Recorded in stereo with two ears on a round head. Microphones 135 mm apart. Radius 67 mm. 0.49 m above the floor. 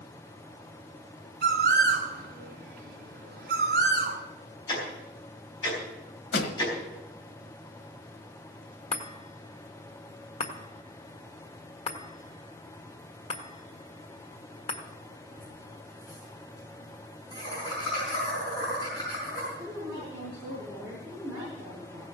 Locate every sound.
1.4 s a bird: 70° right (ahead or behind), 2 m
4.7 s ticking: 25° left (ahead or behind), 4 m
6.3 s a pop: 75° left (ahead or behind), 1.4 m
8.9 s a chime: 40° left (ahead or behind), 1.4 m
15.4 s laughter: 25° left (ahead or behind), 5.5 m
19.6 s a woman speaking: 15° right (ahead or behind), 5 m